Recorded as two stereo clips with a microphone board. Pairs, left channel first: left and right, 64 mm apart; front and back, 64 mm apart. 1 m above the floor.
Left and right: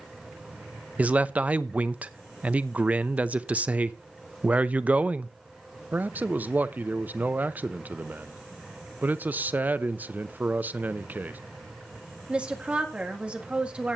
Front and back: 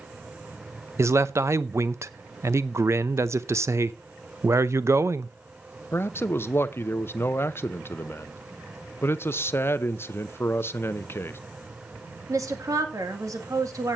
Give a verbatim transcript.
His left eye winked, and he grinned as if to say, "Where are you going?" Perhaps it was lucky there was no accident to the men, but it's a sad incident for us in any case. Mister Crocker was opposed to our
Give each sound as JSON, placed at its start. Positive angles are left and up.
{"t": 1.0, "sound": "a man speaking", "azimuth_deg": -150, "distance_m": 0.6}
{"t": 5.9, "sound": "a man speaking", "azimuth_deg": -35, "distance_m": 0.7}
{"t": 12.3, "sound": "a woman speaking", "azimuth_deg": -160, "distance_m": 1.9}